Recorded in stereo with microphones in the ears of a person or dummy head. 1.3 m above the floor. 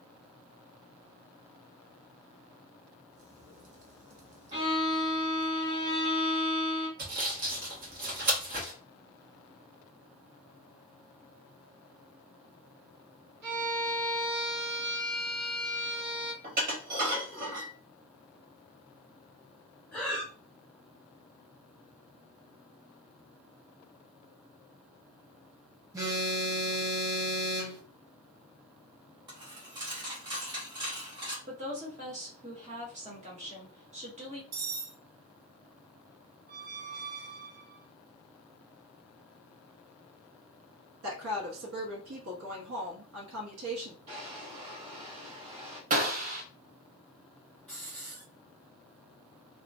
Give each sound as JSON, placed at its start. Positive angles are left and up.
{"t": 3.1, "sound": "a crack", "side_deg": -35, "distance_m": 0.7}
{"t": 4.5, "sound": "a violin", "side_deg": -60, "distance_m": 1.7}
{"t": 7.0, "sound": "sawing", "side_deg": -50, "distance_m": 0.9}
{"t": 13.4, "sound": "a violin", "side_deg": -50, "distance_m": 0.9}
{"t": 16.4, "sound": "dishes clattering", "side_deg": -40, "distance_m": 1.0}
{"t": 19.9, "sound": "breathing", "side_deg": 5, "distance_m": 1.3}
{"t": 25.9, "sound": "a phone buzzing", "side_deg": -15, "distance_m": 0.6}
{"t": 29.3, "sound": "a dropped coin", "side_deg": -25, "distance_m": 0.9}
{"t": 31.5, "sound": "a woman speaking", "side_deg": -40, "distance_m": 1.0}
{"t": 34.5, "sound": "cutlery clinking", "side_deg": -75, "distance_m": 1.4}
{"t": 36.5, "sound": "a squeak", "side_deg": -45, "distance_m": 0.9}
{"t": 41.0, "sound": "a woman speaking", "side_deg": -80, "distance_m": 1.0}
{"t": 44.1, "sound": "a drawer", "side_deg": -35, "distance_m": 1.3}
{"t": 45.9, "sound": "a gunshot", "side_deg": -35, "distance_m": 0.5}
{"t": 47.7, "sound": "a hiss", "side_deg": 5, "distance_m": 0.9}